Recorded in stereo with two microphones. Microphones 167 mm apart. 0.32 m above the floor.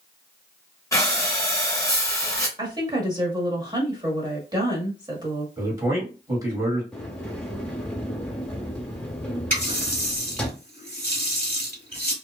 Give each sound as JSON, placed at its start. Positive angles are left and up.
{"t": 0.9, "sound": "breathing", "side_deg": 20, "distance_m": 0.8}
{"t": 2.6, "sound": "a woman speaking", "side_deg": -25, "distance_m": 1.1}
{"t": 5.6, "sound": "a man speaking", "side_deg": -20, "distance_m": 1.7}
{"t": 6.9, "sound": "a sliding door", "side_deg": 5, "distance_m": 0.8}
{"t": 9.5, "sound": "a running tap", "side_deg": -50, "distance_m": 1.4}